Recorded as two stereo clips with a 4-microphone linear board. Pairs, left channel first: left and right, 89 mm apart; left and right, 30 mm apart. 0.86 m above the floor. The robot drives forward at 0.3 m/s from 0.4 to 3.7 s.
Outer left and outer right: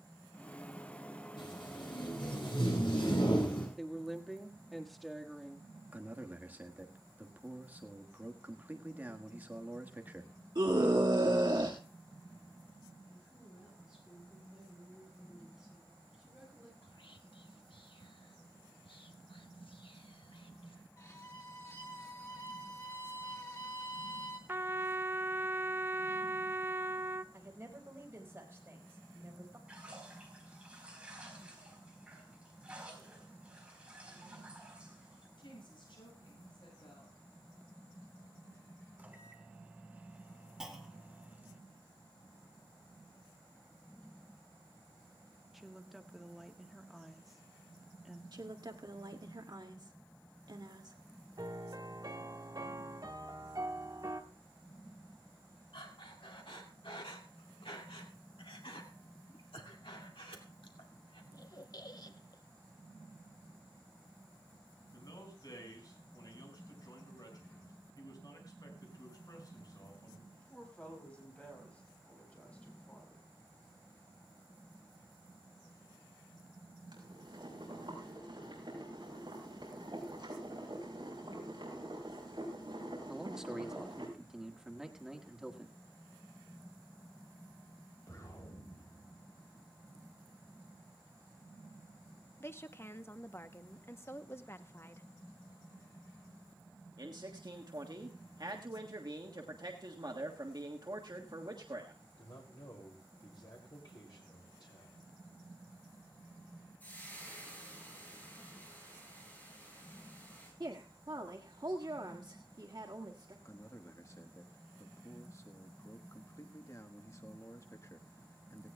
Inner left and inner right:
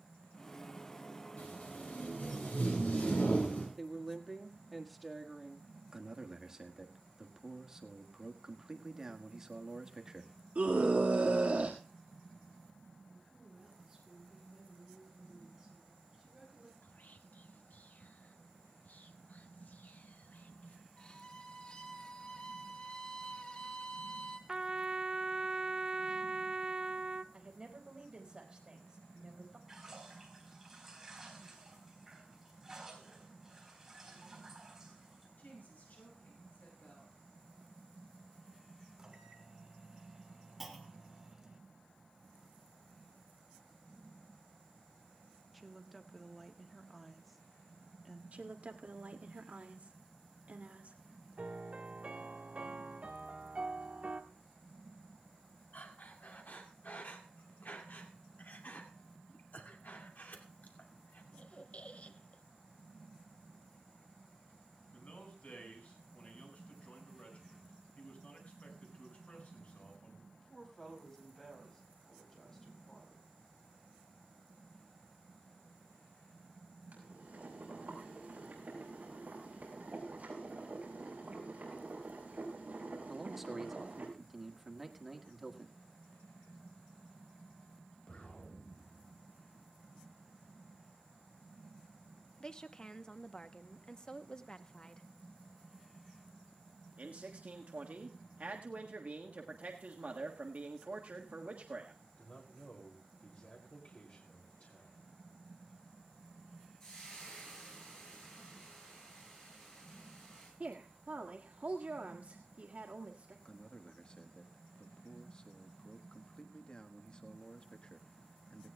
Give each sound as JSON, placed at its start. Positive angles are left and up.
{"t": 1.4, "sound": "tape being pulled", "side_deg": 65, "distance_m": 9.5}
{"t": 3.8, "sound": "a woman speaking", "side_deg": 0, "distance_m": 1.6}
{"t": 5.9, "sound": "a man speaking", "side_deg": -20, "distance_m": 1.5}
{"t": 10.6, "sound": "a scream", "side_deg": -55, "distance_m": 1.7}
{"t": 13.0, "sound": "a woman speaking", "side_deg": -5, "distance_m": 10.0}
{"t": 16.8, "sound": "whispering", "side_deg": 70, "distance_m": 1.2}
{"t": 21.0, "sound": "a violin", "side_deg": 40, "distance_m": 2.5}
{"t": 24.5, "sound": "a trumpet", "side_deg": -25, "distance_m": 0.6}
{"t": 27.3, "sound": "a woman speaking", "side_deg": -30, "distance_m": 4.5}
{"t": 29.7, "sound": "a splash", "side_deg": -15, "distance_m": 4.5}
{"t": 35.4, "sound": "a woman speaking", "side_deg": 65, "distance_m": 8.5}
{"t": 39.0, "sound": "a microwave", "side_deg": -20, "distance_m": 1.8}
{"t": 40.6, "sound": "a clunk", "side_deg": -5, "distance_m": 2.0}
{"t": 45.5, "sound": "a woman speaking", "side_deg": 0, "distance_m": 1.4}
{"t": 48.3, "sound": "a woman speaking", "side_deg": -55, "distance_m": 2.0}
{"t": 51.4, "sound": "a piano", "side_deg": -45, "distance_m": 1.4}
{"t": 55.7, "sound": "breathing", "side_deg": 75, "distance_m": 2.5}
{"t": 61.3, "sound": "a squeak", "side_deg": 50, "distance_m": 0.8}
{"t": 64.9, "sound": "a man speaking", "side_deg": 50, "distance_m": 6.0}
{"t": 70.3, "sound": "a woman speaking", "side_deg": 15, "distance_m": 6.0}
{"t": 76.9, "sound": "boiling", "side_deg": -55, "distance_m": 5.5}
{"t": 83.1, "sound": "a man speaking", "side_deg": -5, "distance_m": 1.6}
{"t": 88.1, "sound": "an explosion", "side_deg": 40, "distance_m": 4.5}
{"t": 92.4, "sound": "a woman speaking", "side_deg": 30, "distance_m": 0.9}
{"t": 97.0, "sound": "a man speaking", "side_deg": -55, "distance_m": 1.5}
{"t": 102.2, "sound": "a man speaking", "side_deg": 55, "distance_m": 2.5}
{"t": 106.8, "sound": "frying", "side_deg": 20, "distance_m": 9.5}
{"t": 110.6, "sound": "a woman speaking", "side_deg": -50, "distance_m": 1.7}
{"t": 113.5, "sound": "a man speaking", "side_deg": 35, "distance_m": 1.3}